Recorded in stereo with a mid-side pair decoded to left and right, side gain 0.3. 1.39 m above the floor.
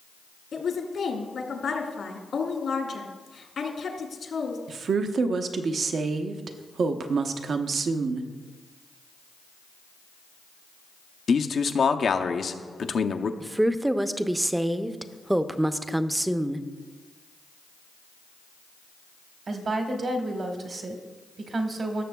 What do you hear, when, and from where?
0.5 s a woman speaking: 70° left, 2 m
4.7 s a woman speaking: 70° right, 0.7 m
11.3 s a man speaking: 60° left, 0.7 m
13.4 s a woman speaking: 15° right, 0.6 m
19.5 s a woman speaking: 60° right, 1.3 m